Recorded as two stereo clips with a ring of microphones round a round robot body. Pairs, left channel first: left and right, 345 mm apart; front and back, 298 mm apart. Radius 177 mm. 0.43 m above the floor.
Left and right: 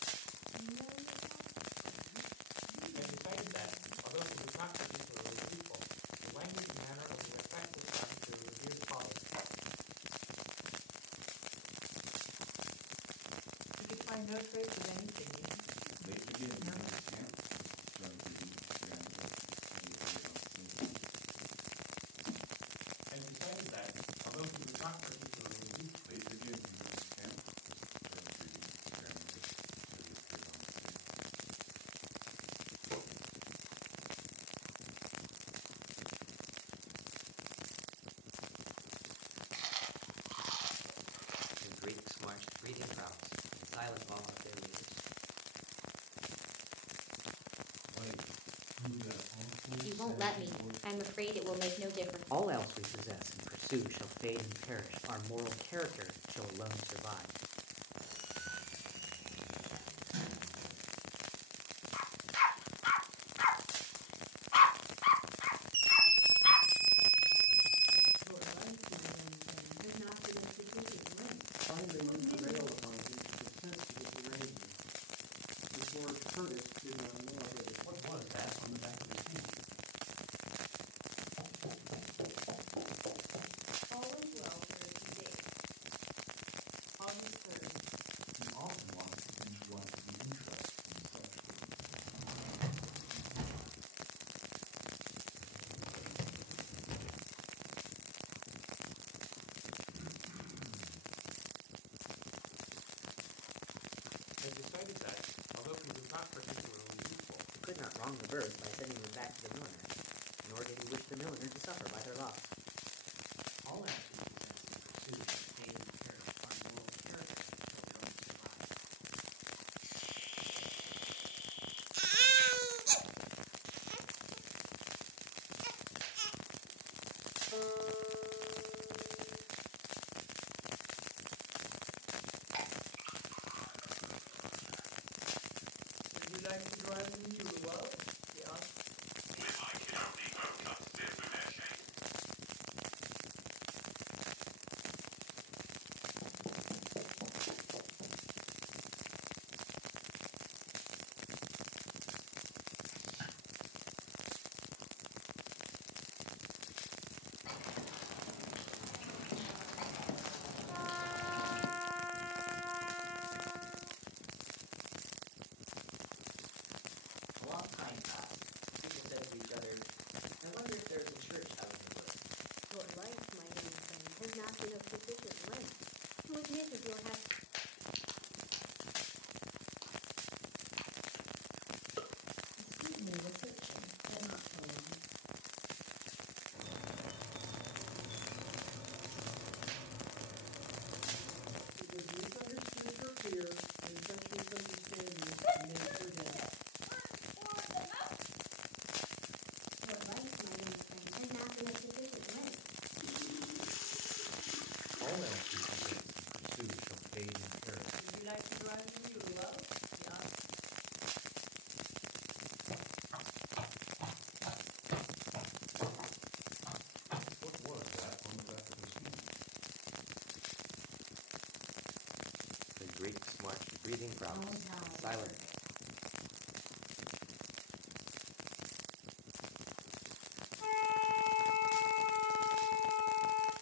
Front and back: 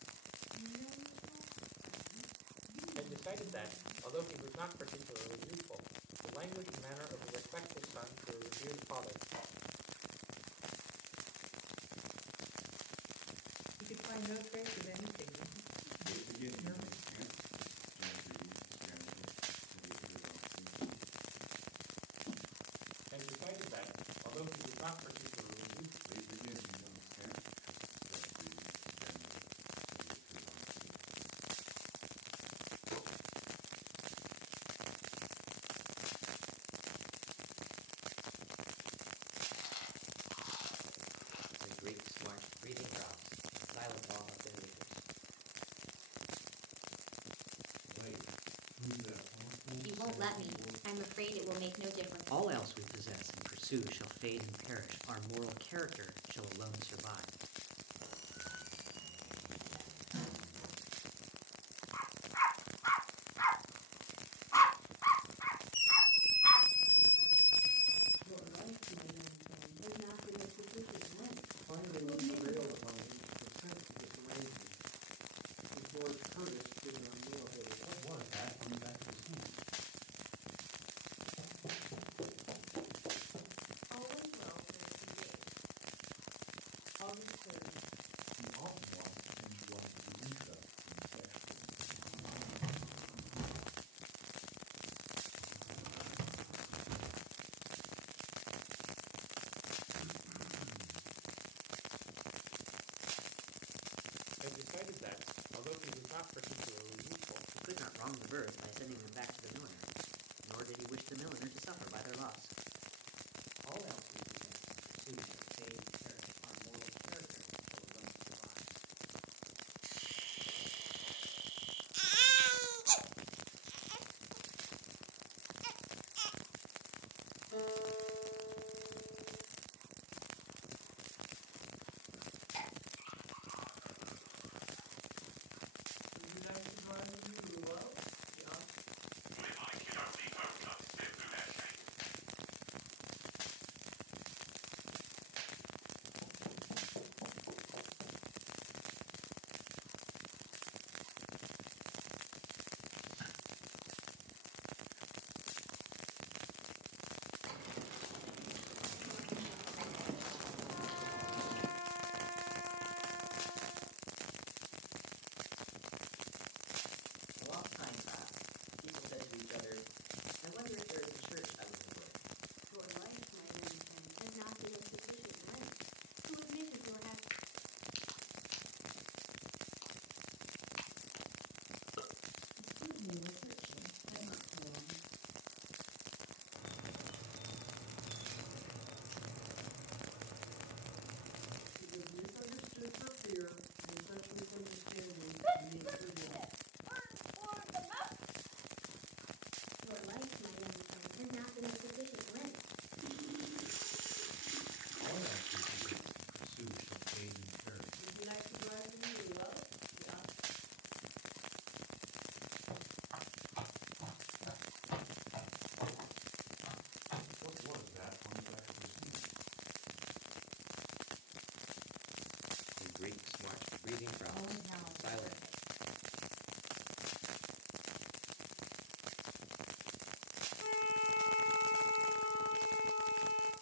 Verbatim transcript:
When deciding that, although this is not particularly useful, the language and manner of the respective sons will review the follows. You can find no trace of anything. No. And deciding that, although this is not particularly useful, Greeks marched breathing crowds in silent law of their leaders. You won't let me. I'm afraid it will make no difference. All else we possess and pursue shall fade and perish. Our moral character shall alone survive. Curtis did not know of it. What was that from the back of his hand? All is well for a few days. August third. He often wants to teach wife the interest in such things. Has decided that, although he was not particularly useful, he could not wrong the birds by sending them back to the milliner, nor did he wish the milliner to suffer by their loss. All else we possess and pursue shall fade and perish. Our moral character shall alone survive. Would you like to join the mule world? He asked. We might get our feet both up papier-mâché. A long time passed. People said to each other, I wonder if there is a church out in the wood. What life, my young friend, has not been of sufficient length to admit of your having... The squealing was searching, but not for long. Because misunderstood for fear, and such misunderstandings made for death. What life, my young friend, has not been of sufficient length. All else we possess and pursue shall fade and perish. Would you like to drive the mule world? He asked. What was that on the back of his hand? The Greeks marched breathing crowds in silence.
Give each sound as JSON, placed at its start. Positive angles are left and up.
{"t": 0.5, "sound": "a woman speaking", "azimuth_deg": -45, "distance_m": 5.5}
{"t": 3.0, "sound": "a man speaking", "azimuth_deg": 90, "distance_m": 2.0}
{"t": 9.3, "sound": "chopping", "azimuth_deg": -5, "distance_m": 2.5}
{"t": 13.8, "sound": "a woman speaking", "azimuth_deg": 50, "distance_m": 1.6}
{"t": 16.0, "sound": "a man speaking", "azimuth_deg": -15, "distance_m": 3.0}
{"t": 20.8, "sound": "a whoosh", "azimuth_deg": 55, "distance_m": 0.7}
{"t": 23.1, "sound": "a man speaking", "azimuth_deg": 135, "distance_m": 3.0}
{"t": 26.1, "sound": "a man speaking", "azimuth_deg": -100, "distance_m": 2.5}
{"t": 32.7, "sound": "a dropped coin", "azimuth_deg": -150, "distance_m": 4.0}
{"t": 39.5, "sound": "chewing", "azimuth_deg": -50, "distance_m": 0.7}
{"t": 41.6, "sound": "a man speaking", "azimuth_deg": -125, "distance_m": 1.3}
{"t": 47.9, "sound": "a man speaking", "azimuth_deg": -55, "distance_m": 5.0}
{"t": 49.7, "sound": "a woman speaking", "azimuth_deg": 180, "distance_m": 1.5}
{"t": 52.3, "sound": "a man speaking", "azimuth_deg": -170, "distance_m": 1.0}
{"t": 58.0, "sound": "a squeak", "azimuth_deg": -95, "distance_m": 1.9}
{"t": 61.9, "sound": "a dog barking", "azimuth_deg": 80, "distance_m": 1.7}
{"t": 65.7, "sound": "a scream", "azimuth_deg": -45, "distance_m": 6.0}
{"t": 68.2, "sound": "a woman speaking", "azimuth_deg": -65, "distance_m": 4.0}
{"t": 71.7, "sound": "a man speaking", "azimuth_deg": 180, "distance_m": 2.5}
{"t": 77.8, "sound": "a man speaking", "azimuth_deg": -100, "distance_m": 2.5}
{"t": 81.4, "sound": "footsteps", "azimuth_deg": -75, "distance_m": 4.5}
{"t": 83.9, "sound": "a woman speaking", "azimuth_deg": -25, "distance_m": 2.5}
{"t": 87.0, "sound": "a woman speaking", "azimuth_deg": -70, "distance_m": 1.9}
{"t": 88.4, "sound": "a man speaking", "azimuth_deg": -125, "distance_m": 4.0}
{"t": 91.8, "sound": "a cupboard door", "azimuth_deg": -95, "distance_m": 2.5}
{"t": 95.4, "sound": "a cupboard door", "azimuth_deg": 155, "distance_m": 0.7}
{"t": 99.9, "sound": "throat clearing", "azimuth_deg": -155, "distance_m": 3.0}
{"t": 104.4, "sound": "a man speaking", "azimuth_deg": 125, "distance_m": 1.3}
{"t": 107.5, "sound": "a man speaking", "azimuth_deg": 170, "distance_m": 1.1}
{"t": 113.7, "sound": "a man speaking", "azimuth_deg": -95, "distance_m": 1.8}
{"t": 119.8, "sound": "a hiss", "azimuth_deg": 160, "distance_m": 1.0}
{"t": 121.9, "sound": "a baby crying", "azimuth_deg": -155, "distance_m": 0.6}
{"t": 127.5, "sound": "a guitar", "azimuth_deg": -50, "distance_m": 4.0}
{"t": 132.5, "sound": "a clink", "azimuth_deg": -80, "distance_m": 3.5}
{"t": 136.1, "sound": "a woman speaking", "azimuth_deg": 0, "distance_m": 4.5}
{"t": 139.3, "sound": "whispering", "azimuth_deg": -135, "distance_m": 4.5}
{"t": 146.2, "sound": "footsteps", "azimuth_deg": 30, "distance_m": 1.0}
{"t": 152.9, "sound": "a whoosh", "azimuth_deg": -115, "distance_m": 4.0}
{"t": 157.4, "sound": "footsteps", "azimuth_deg": 125, "distance_m": 3.0}
{"t": 160.7, "sound": "a trumpet", "azimuth_deg": 0, "distance_m": 1.1}
{"t": 167.4, "sound": "a man speaking", "azimuth_deg": -45, "distance_m": 5.5}
{"t": 172.7, "sound": "a woman speaking", "azimuth_deg": 5, "distance_m": 1.5}
{"t": 177.3, "sound": "a crack", "azimuth_deg": -15, "distance_m": 1.3}
{"t": 182.6, "sound": "a woman speaking", "azimuth_deg": -35, "distance_m": 5.0}
{"t": 186.5, "sound": "a squeak", "azimuth_deg": -5, "distance_m": 4.5}
{"t": 191.8, "sound": "a woman speaking", "azimuth_deg": -20, "distance_m": 4.0}
{"t": 195.4, "sound": "a shout", "azimuth_deg": 100, "distance_m": 0.8}
{"t": 199.8, "sound": "a woman speaking", "azimuth_deg": -130, "distance_m": 3.0}
{"t": 203.0, "sound": "a running tap", "azimuth_deg": 135, "distance_m": 0.8}
{"t": 205.0, "sound": "a man speaking", "azimuth_deg": -5, "distance_m": 2.0}
{"t": 208.0, "sound": "a woman speaking", "azimuth_deg": -50, "distance_m": 2.5}
{"t": 212.7, "sound": "footsteps", "azimuth_deg": -155, "distance_m": 1.7}
{"t": 217.4, "sound": "a man speaking", "azimuth_deg": 165, "distance_m": 2.0}
{"t": 222.8, "sound": "a man speaking", "azimuth_deg": -15, "distance_m": 0.8}
{"t": 224.3, "sound": "a woman speaking", "azimuth_deg": -40, "distance_m": 5.5}
{"t": 230.6, "sound": "a flute", "azimuth_deg": 50, "distance_m": 1.3}